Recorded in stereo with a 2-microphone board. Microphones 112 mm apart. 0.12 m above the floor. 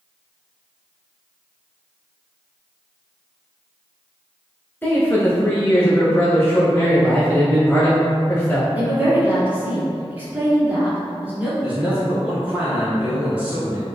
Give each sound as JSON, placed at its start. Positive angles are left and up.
{"t": 4.8, "sound": "a man speaking", "side_deg": 20, "distance_m": 1.3}
{"t": 8.8, "sound": "a woman speaking", "side_deg": -15, "distance_m": 1.3}
{"t": 11.6, "sound": "a man speaking", "side_deg": -15, "distance_m": 1.2}